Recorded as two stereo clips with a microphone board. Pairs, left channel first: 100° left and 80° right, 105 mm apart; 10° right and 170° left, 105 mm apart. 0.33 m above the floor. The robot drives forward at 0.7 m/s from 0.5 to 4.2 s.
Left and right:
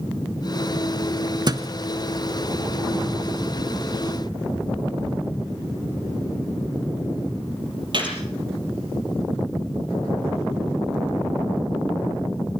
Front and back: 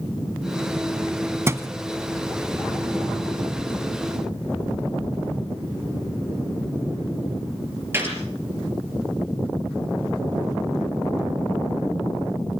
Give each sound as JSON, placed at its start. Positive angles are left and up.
{"t": 1.5, "sound": "a thud", "azimuth_deg": -120, "distance_m": 0.7}
{"t": 7.9, "sound": "a gunshot", "azimuth_deg": -120, "distance_m": 5.0}